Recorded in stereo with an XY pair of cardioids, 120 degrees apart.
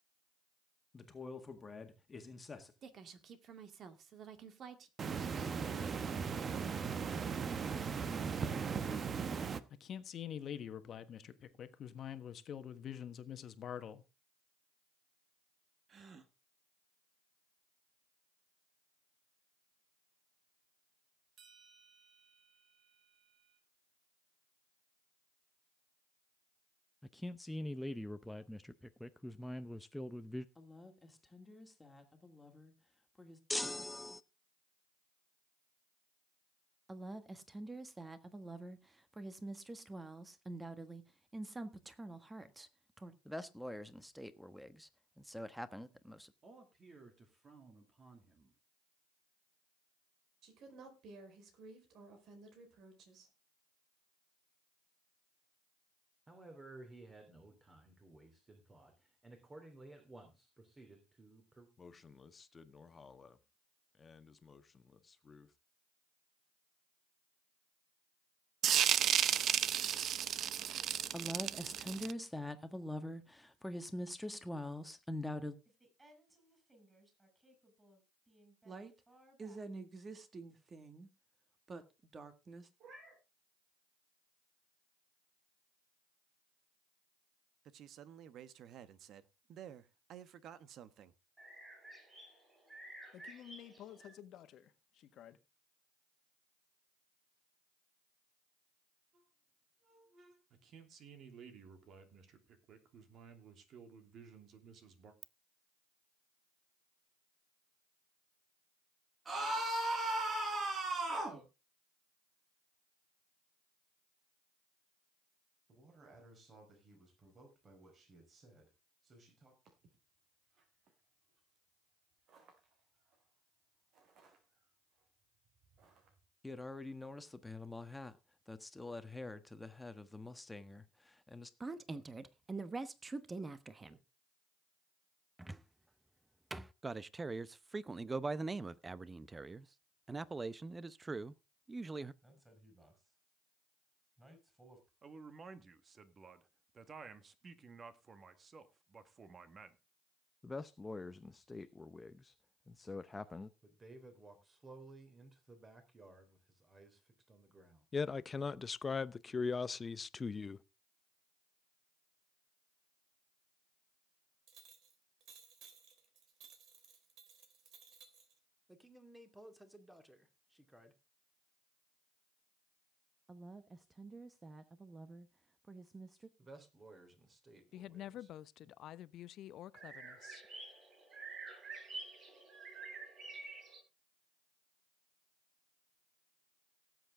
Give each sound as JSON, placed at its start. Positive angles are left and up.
{"t": 0.9, "sound": "a man speaking", "azimuth_deg": 25, "distance_m": 1.9}
{"t": 2.8, "sound": "a woman speaking", "azimuth_deg": -50, "distance_m": 2.5}
{"t": 5.0, "sound": "a hiss", "azimuth_deg": -35, "distance_m": 1.0}
{"t": 9.7, "sound": "a man speaking", "azimuth_deg": 50, "distance_m": 1.4}
{"t": 15.9, "sound": "a gasp", "azimuth_deg": -40, "distance_m": 1.6}
{"t": 21.4, "sound": "a bell", "azimuth_deg": -55, "distance_m": 4.5}
{"t": 27.0, "sound": "a man speaking", "azimuth_deg": 5, "distance_m": 0.6}
{"t": 30.6, "sound": "a woman speaking", "azimuth_deg": 10, "distance_m": 2.5}
{"t": 33.5, "sound": "a chime", "azimuth_deg": 10, "distance_m": 0.6}
{"t": 36.9, "sound": "a woman speaking", "azimuth_deg": -15, "distance_m": 1.7}
{"t": 43.2, "sound": "a man speaking", "azimuth_deg": 0, "distance_m": 1.1}
{"t": 46.4, "sound": "a man speaking", "azimuth_deg": -35, "distance_m": 2.5}
{"t": 50.4, "sound": "a woman speaking", "azimuth_deg": -60, "distance_m": 4.5}
{"t": 56.3, "sound": "a man speaking", "azimuth_deg": -20, "distance_m": 3.0}
{"t": 61.8, "sound": "a man speaking", "azimuth_deg": 25, "distance_m": 1.4}
{"t": 68.6, "sound": "frying", "azimuth_deg": -55, "distance_m": 0.6}
{"t": 71.1, "sound": "a woman speaking", "azimuth_deg": 5, "distance_m": 1.7}
{"t": 75.7, "sound": "a woman speaking", "azimuth_deg": -15, "distance_m": 7.5}
{"t": 78.7, "sound": "a woman speaking", "azimuth_deg": -30, "distance_m": 2.0}
{"t": 82.8, "sound": "a cat meowing", "azimuth_deg": -65, "distance_m": 7.5}
{"t": 87.7, "sound": "a man speaking", "azimuth_deg": -60, "distance_m": 1.1}
{"t": 91.4, "sound": "a bird", "azimuth_deg": -15, "distance_m": 7.5}
{"t": 93.1, "sound": "a man speaking", "azimuth_deg": 65, "distance_m": 1.6}
{"t": 99.1, "sound": "a squeak", "azimuth_deg": -35, "distance_m": 4.0}
{"t": 100.5, "sound": "a man speaking", "azimuth_deg": -60, "distance_m": 3.0}
{"t": 105.2, "sound": "a ringtone", "azimuth_deg": -45, "distance_m": 0.8}
{"t": 109.2, "sound": "a scream", "azimuth_deg": -30, "distance_m": 9.5}
{"t": 115.7, "sound": "a man speaking", "azimuth_deg": -35, "distance_m": 5.0}
{"t": 119.7, "sound": "footsteps", "azimuth_deg": -60, "distance_m": 4.0}
{"t": 126.4, "sound": "a man speaking", "azimuth_deg": 10, "distance_m": 1.3}
{"t": 131.6, "sound": "a woman speaking", "azimuth_deg": -20, "distance_m": 1.0}
{"t": 135.4, "sound": "a cupboard door", "azimuth_deg": -10, "distance_m": 0.6}
{"t": 136.8, "sound": "a man speaking", "azimuth_deg": -20, "distance_m": 0.7}
{"t": 142.2, "sound": "a man speaking", "azimuth_deg": -10, "distance_m": 6.0}
{"t": 145.0, "sound": "a man speaking", "azimuth_deg": -35, "distance_m": 1.7}
{"t": 150.4, "sound": "a man speaking", "azimuth_deg": 15, "distance_m": 0.7}
{"t": 153.6, "sound": "a man speaking", "azimuth_deg": -25, "distance_m": 3.5}
{"t": 157.9, "sound": "a man speaking", "azimuth_deg": 25, "distance_m": 0.6}
{"t": 164.5, "sound": "a clink", "azimuth_deg": -65, "distance_m": 3.5}
{"t": 168.7, "sound": "a man speaking", "azimuth_deg": -5, "distance_m": 2.5}
{"t": 173.3, "sound": "a woman speaking", "azimuth_deg": -20, "distance_m": 1.0}
{"t": 176.4, "sound": "a man speaking", "azimuth_deg": -30, "distance_m": 4.0}
{"t": 177.7, "sound": "a woman speaking", "azimuth_deg": 65, "distance_m": 0.6}
{"t": 179.7, "sound": "a bird", "azimuth_deg": -50, "distance_m": 9.5}